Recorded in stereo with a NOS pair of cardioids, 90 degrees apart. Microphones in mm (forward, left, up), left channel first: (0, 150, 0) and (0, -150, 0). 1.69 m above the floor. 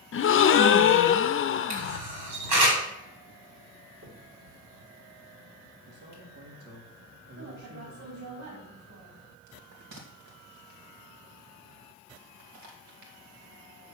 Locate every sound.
0.1 s a gasp: 45° left, 0.7 m
1.7 s a camera shutter: 70° right, 5.5 m
4.0 s a finger snap: 60° right, 3.5 m
5.9 s a man speaking: 60° right, 2.5 m
7.4 s a woman speaking: 65° right, 5 m
9.5 s a bell: 70° right, 3 m